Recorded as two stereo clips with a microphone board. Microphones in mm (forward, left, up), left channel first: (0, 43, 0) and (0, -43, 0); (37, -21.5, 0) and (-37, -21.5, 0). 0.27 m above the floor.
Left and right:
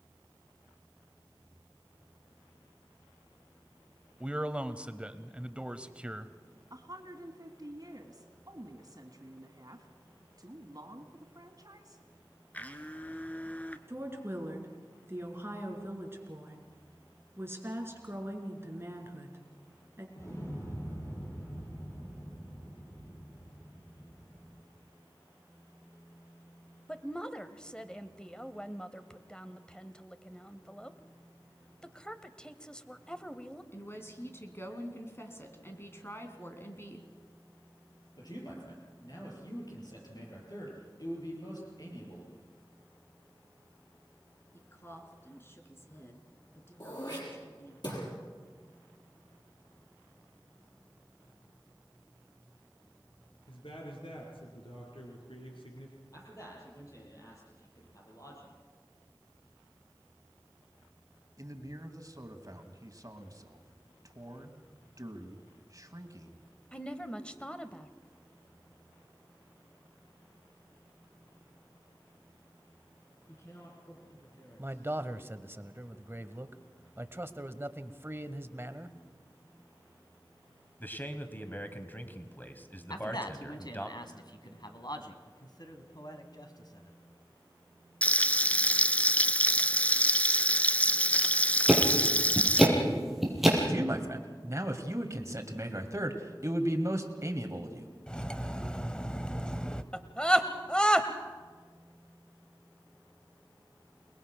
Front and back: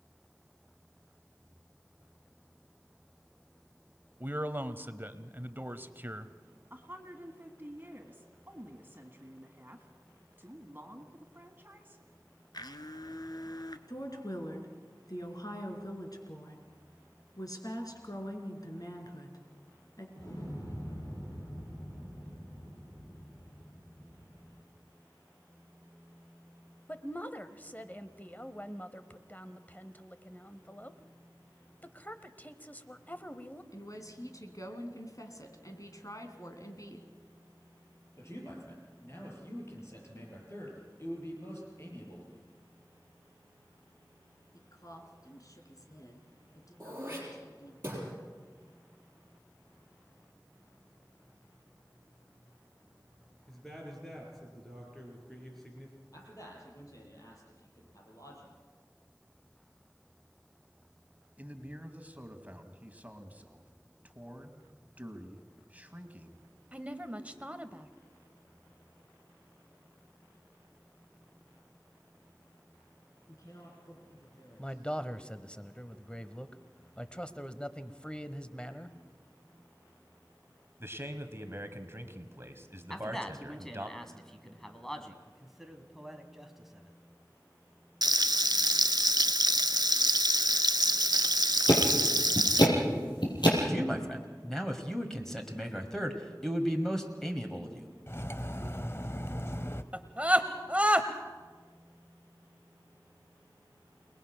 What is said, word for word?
We are alone, said Denton, and the door is secure. A hundred and fifty years. Only a century and a half. Too long for the franchise? George Willard, the Ohio village boy, was fast growing into manhood. But Mother, said Anthea when Mother put down the pen to lick an envelope, the carpet takes us wherever we look. And was he to go and confess it, and be tried for it, and be... But you, my friend, now if you would consent to make our third, it would be most amiable. He coughed and shook his head, but did not hesitate. As bad as that, said the doctor with grave significance. After that, he went in and asked if he could have a lodging. In the mirror of the soda fountain, he saw himself, torn, dirty, shrinking. I never much thought about it. You cannot cook with the My daughter, said the senator with a grave look. I trust there was nothing free in his manner. The shame of the American drinking place is the After bartender that, he went in and asked if he could have a lodging. Consider the poetic justice of it. But you, my friend, now if you would consent to make our third, it would be most amiable of you.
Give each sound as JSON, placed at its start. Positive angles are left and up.
{"t": 4.2, "sound": "a man speaking", "azimuth_deg": -155, "distance_m": 1.0}
{"t": 6.7, "sound": "a woman speaking", "azimuth_deg": -120, "distance_m": 1.8}
{"t": 12.5, "sound": "a blender", "azimuth_deg": 20, "distance_m": 1.2}
{"t": 13.9, "sound": "a woman speaking", "azimuth_deg": -30, "distance_m": 3.5}
{"t": 20.2, "sound": "an explosion", "azimuth_deg": 35, "distance_m": 7.0}
{"t": 26.9, "sound": "a woman speaking", "azimuth_deg": 25, "distance_m": 0.9}
{"t": 33.7, "sound": "a woman speaking", "azimuth_deg": 30, "distance_m": 3.0}
{"t": 38.2, "sound": "a man speaking", "azimuth_deg": 50, "distance_m": 7.0}
{"t": 44.5, "sound": "a woman speaking", "azimuth_deg": 30, "distance_m": 3.5}
{"t": 46.8, "sound": "throat clearing", "azimuth_deg": 125, "distance_m": 7.0}
{"t": 53.5, "sound": "a man speaking", "azimuth_deg": 90, "distance_m": 5.0}
{"t": 56.1, "sound": "a man speaking", "azimuth_deg": 40, "distance_m": 8.0}
{"t": 61.4, "sound": "a man speaking", "azimuth_deg": -115, "distance_m": 1.8}
{"t": 66.7, "sound": "a woman speaking", "azimuth_deg": 145, "distance_m": 1.0}
{"t": 73.3, "sound": "a woman speaking", "azimuth_deg": 35, "distance_m": 3.5}
{"t": 74.6, "sound": "a man speaking", "azimuth_deg": -65, "distance_m": 1.0}
{"t": 80.8, "sound": "a man speaking", "azimuth_deg": 145, "distance_m": 1.7}
{"t": 82.9, "sound": "a man speaking", "azimuth_deg": 85, "distance_m": 2.5}
{"t": 85.3, "sound": "a man speaking", "azimuth_deg": 95, "distance_m": 2.0}
{"t": 88.0, "sound": "frying", "azimuth_deg": 165, "distance_m": 0.6}
{"t": 91.7, "sound": "ticking", "azimuth_deg": -5, "distance_m": 5.5}
{"t": 93.6, "sound": "a man speaking", "azimuth_deg": -80, "distance_m": 1.8}
{"t": 98.1, "sound": "cutlery clinking", "azimuth_deg": 20, "distance_m": 0.8}
{"t": 99.9, "sound": "a scream", "azimuth_deg": 150, "distance_m": 1.1}